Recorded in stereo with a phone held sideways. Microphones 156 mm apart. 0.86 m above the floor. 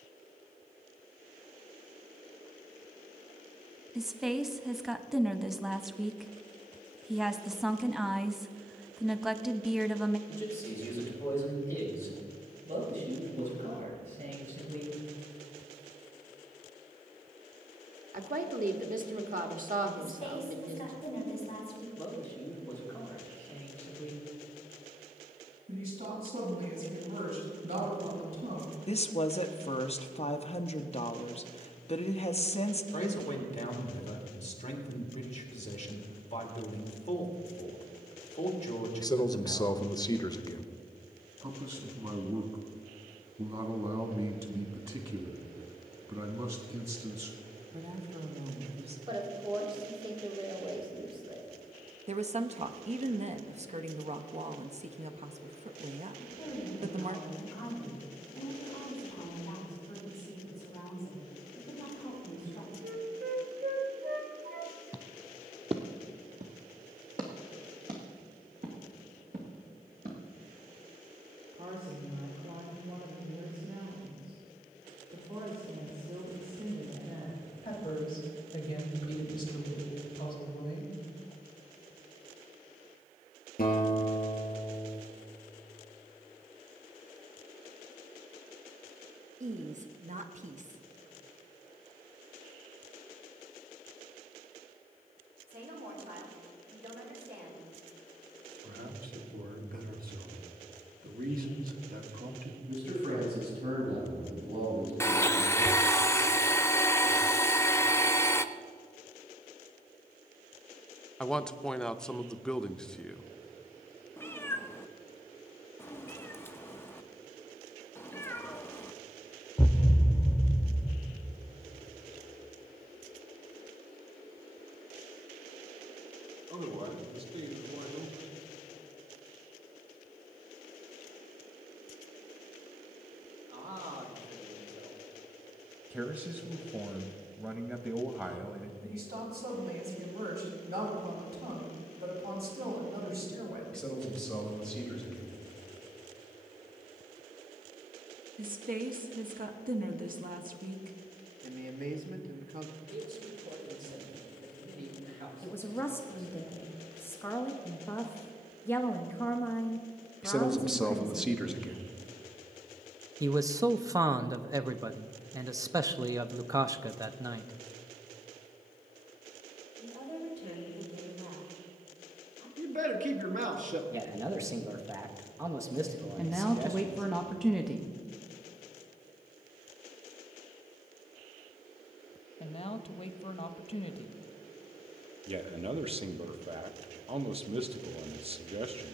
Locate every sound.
4.0 s a woman speaking: centre (ahead or behind), 0.8 m
10.3 s a man speaking: 15° left (ahead or behind), 4.5 m
12.7 s a man speaking: 60° right (ahead or behind), 5.5 m
18.1 s a woman speaking: 60° right (ahead or behind), 1.3 m
20.0 s a woman speaking: 40° left (ahead or behind), 5 m
21.9 s a man speaking: 10° left (ahead or behind), 2.5 m
25.7 s a woman speaking: 65° right (ahead or behind), 5.5 m
28.9 s a woman speaking: 40° left (ahead or behind), 0.8 m
32.9 s a man speaking: 45° left (ahead or behind), 2 m
39.0 s a man speaking: 25° left (ahead or behind), 0.7 m
41.4 s a man speaking: 35° right (ahead or behind), 1.7 m
47.7 s a woman speaking: 40° right (ahead or behind), 1.8 m
49.1 s a woman speaking: 30° right (ahead or behind), 2 m
52.1 s a woman speaking: 45° right (ahead or behind), 0.8 m
56.2 s a woman speaking: 20° left (ahead or behind), 5.5 m
62.8 s a flute: 80° right, 2 m
64.9 s footsteps: 15° right (ahead or behind), 1.1 m; by 70.2 s 60° right (ahead or behind), 4.5 m
71.5 s a woman speaking: 75° right (ahead or behind), 3 m
77.6 s a woman speaking: 30° left (ahead or behind), 4 m
83.6 s a guitar: 70° left (ahead or behind), 4 m
89.4 s a woman speaking: 50° right (ahead or behind), 0.9 m
95.5 s a woman speaking: 80° right, 5 m
98.6 s a man speaking: 65° right (ahead or behind), 1.9 m
102.7 s a man speaking: 65° right (ahead or behind), 6 m
105.0 s a blender: 15° left (ahead or behind), 0.6 m
111.2 s a man speaking: 5° left (ahead or behind), 0.5 m
114.2 s a cat meowing: 15° left (ahead or behind), 0.7 m
119.6 s a thud: 15° left (ahead or behind), 0.6 m
126.5 s a man speaking: 35° right (ahead or behind), 1.8 m
133.5 s a man speaking: 55° right (ahead or behind), 2 m
135.9 s a man speaking: 10° right (ahead or behind), 0.9 m
138.8 s a woman speaking: 85° right, 4.5 m
143.7 s a man speaking: 5° left (ahead or behind), 3.5 m
148.4 s a woman speaking: 65° right (ahead or behind), 1.2 m
151.4 s a man speaking: 60° right (ahead or behind), 1.3 m
152.8 s a man speaking: 60° right (ahead or behind), 3.5 m
155.4 s a woman speaking: 15° left (ahead or behind), 1.0 m
160.2 s a man speaking: 5° right (ahead or behind), 0.9 m
163.2 s a man speaking: 20° right (ahead or behind), 0.5 m
169.8 s a woman speaking: 45° right (ahead or behind), 3.5 m
172.6 s a man speaking: 55° right (ahead or behind), 1.5 m
173.9 s a man speaking: 20° right (ahead or behind), 1.1 m
176.2 s a woman speaking: centre (ahead or behind), 0.8 m
182.4 s a woman speaking: 40° left (ahead or behind), 0.7 m
185.3 s a man speaking: 40° right (ahead or behind), 0.7 m